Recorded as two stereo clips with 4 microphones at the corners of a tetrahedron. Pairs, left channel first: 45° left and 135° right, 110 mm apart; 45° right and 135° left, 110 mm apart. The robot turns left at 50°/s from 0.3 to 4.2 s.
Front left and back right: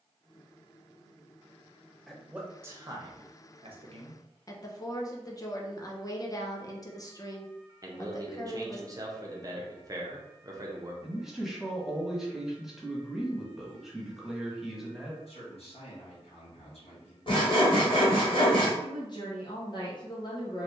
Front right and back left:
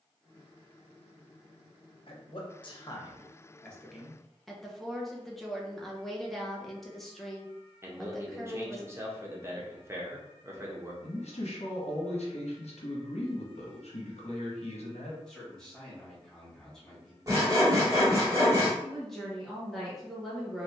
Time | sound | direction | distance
2.1 | a man speaking | 45° right | 1.0 m
4.5 | a woman speaking | 45° left | 0.7 m
7.8 | a man speaking | 175° right | 0.8 m
11.0 | a man speaking | 50° right | 1.0 m
15.3 | a man speaking | 40° left | 1.7 m
17.3 | sawing | 75° left | 1.4 m
18.8 | a woman speaking | 40° left | 0.9 m